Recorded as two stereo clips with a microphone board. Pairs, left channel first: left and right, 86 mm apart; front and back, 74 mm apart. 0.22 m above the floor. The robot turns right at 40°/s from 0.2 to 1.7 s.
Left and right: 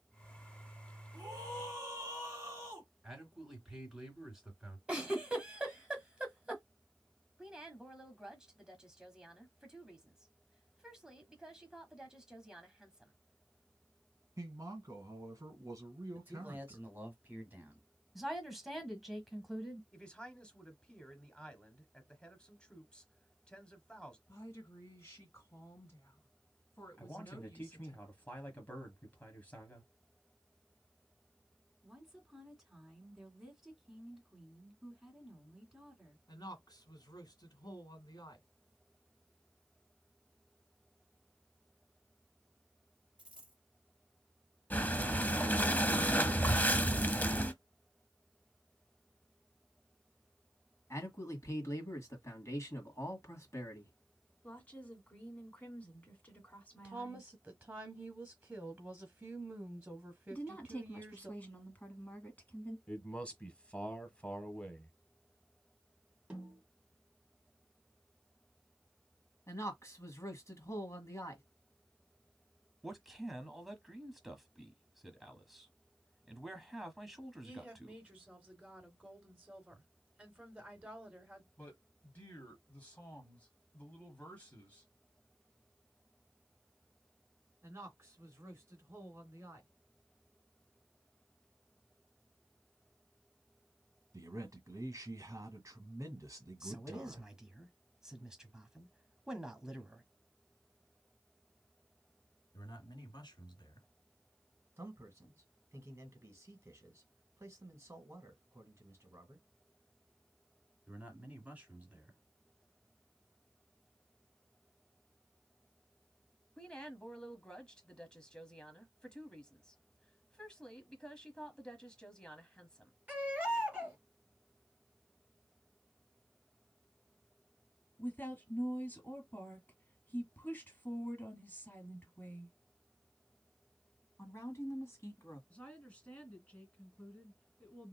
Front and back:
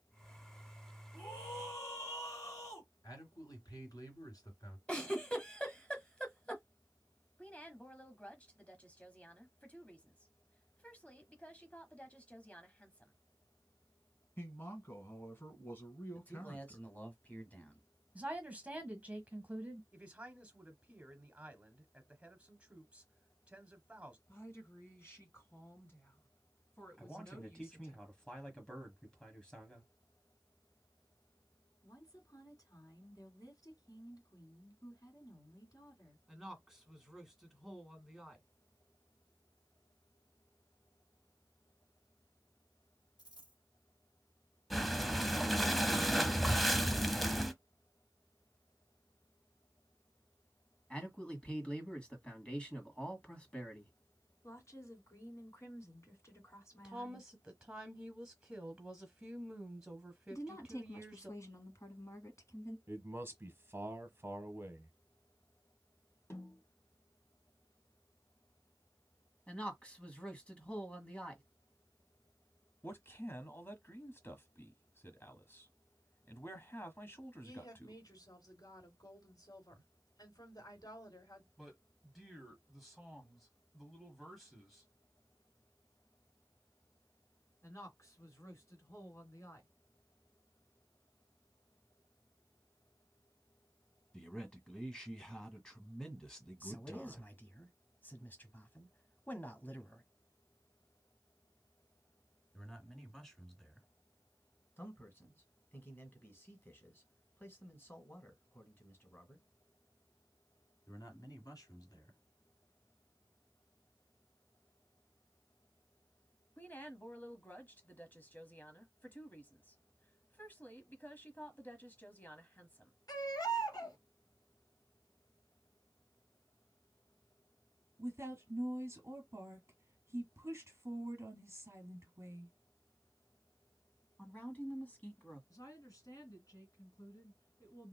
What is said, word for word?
Adequately paid labor is the foundation. Queen Anne bore a little grudge to the Duchess Josiana for two reasons. Firstly, because she thought the Duchess Josiana handsome. King Monco, however, was a real the two character. Lads in the loft peered down. As I understand it, Jake concluded, if His Highness would appear in the island at the head of some troops, tens of thousands. By degrees, she calmed down. For it was I want no him to teach me how to fly like a bird, replied Usanga. Once upon a time, there lived a king and queen who had an only daughter. An ox was roasted whole on the eye. Adequately paid labor is the foundation of all prosperity. Blotches of green and crimson drifted across my Thomas, eyes. At the time he was killed, was a few moons over fifty-two years old. It did not take much persuasion on the part of Margaret to convince... It must be far, far away. An ox was roasted whole on the eye. What can all that green stuff be? Said Alice. And where have my shoulders Ye got have to? You have made yourselves a god of gold and silver, and from the idolater had... But, dear, the songs... The little verses. An ox was roasted whole on the eye. Theoretically, she had a tremendously good time. So it is, my dear, said Mister Boffin, when not literary. There were not many mushrooms there. Some persons, thinking them to be sea fishes, placed them in salt water, according to Mister Robert. There were not many mushrooms there. Queen Anne bore a little grudge to the Duchess Josiana for two reasons. Firstly, because she thought the Duchess Josiana handsome. Without noise or bark, he pushed forward on his silent way. On rounding the mesquite grove, as I understand it, Jake concluded, it will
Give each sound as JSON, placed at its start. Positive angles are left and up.
{"t": 1.1, "sound": "a scream", "azimuth_deg": -65, "distance_m": 2.5}
{"t": 3.0, "sound": "a man speaking", "azimuth_deg": -5, "distance_m": 3.0}
{"t": 4.9, "sound": "a giggle", "azimuth_deg": -40, "distance_m": 1.6}
{"t": 7.4, "sound": "a woman speaking", "azimuth_deg": -20, "distance_m": 1.1}
{"t": 14.4, "sound": "a man speaking", "azimuth_deg": -55, "distance_m": 1.7}
{"t": 16.1, "sound": "a man speaking", "azimuth_deg": -45, "distance_m": 1.4}
{"t": 18.1, "sound": "a woman speaking", "azimuth_deg": -175, "distance_m": 1.4}
{"t": 19.9, "sound": "a man speaking", "azimuth_deg": 150, "distance_m": 1.0}
{"t": 24.3, "sound": "a woman speaking", "azimuth_deg": 40, "distance_m": 2.0}
{"t": 27.0, "sound": "a man speaking", "azimuth_deg": 55, "distance_m": 1.3}
{"t": 31.8, "sound": "a woman speaking", "azimuth_deg": -5, "distance_m": 3.0}
{"t": 36.3, "sound": "a man speaking", "azimuth_deg": 95, "distance_m": 2.0}
{"t": 43.2, "sound": "a dropped coin", "azimuth_deg": -10, "distance_m": 2.5}
{"t": 44.7, "sound": "breathing", "azimuth_deg": 85, "distance_m": 0.6}
{"t": 50.9, "sound": "a man speaking", "azimuth_deg": 65, "distance_m": 1.9}
{"t": 54.4, "sound": "a woman speaking", "azimuth_deg": 25, "distance_m": 2.0}
{"t": 56.8, "sound": "a woman speaking", "azimuth_deg": -125, "distance_m": 1.0}
{"t": 60.3, "sound": "a woman speaking", "azimuth_deg": 25, "distance_m": 1.7}
{"t": 62.9, "sound": "a man speaking", "azimuth_deg": 155, "distance_m": 1.1}
{"t": 66.3, "sound": "a snare drum", "azimuth_deg": -25, "distance_m": 2.0}
{"t": 69.5, "sound": "a man speaking", "azimuth_deg": 65, "distance_m": 1.7}
{"t": 72.8, "sound": "a man speaking", "azimuth_deg": -5, "distance_m": 1.1}
{"t": 77.4, "sound": "a woman speaking", "azimuth_deg": -10, "distance_m": 3.0}
{"t": 81.6, "sound": "a man speaking", "azimuth_deg": 90, "distance_m": 1.5}
{"t": 87.6, "sound": "a man speaking", "azimuth_deg": -40, "distance_m": 2.5}
{"t": 94.1, "sound": "a man speaking", "azimuth_deg": -65, "distance_m": 1.8}
{"t": 96.6, "sound": "a man speaking", "azimuth_deg": -15, "distance_m": 1.2}
{"t": 102.5, "sound": "a man speaking", "azimuth_deg": 80, "distance_m": 2.5}
{"t": 104.8, "sound": "a man speaking", "azimuth_deg": -50, "distance_m": 1.8}
{"t": 110.9, "sound": "a man speaking", "azimuth_deg": -20, "distance_m": 2.5}
{"t": 116.6, "sound": "a woman speaking", "azimuth_deg": 20, "distance_m": 1.1}
{"t": 123.1, "sound": "a baby crying", "azimuth_deg": -20, "distance_m": 2.5}
{"t": 128.0, "sound": "a woman speaking", "azimuth_deg": 150, "distance_m": 2.0}
{"t": 134.2, "sound": "a woman speaking", "azimuth_deg": 55, "distance_m": 1.8}
{"t": 135.5, "sound": "a woman speaking", "azimuth_deg": 20, "distance_m": 2.0}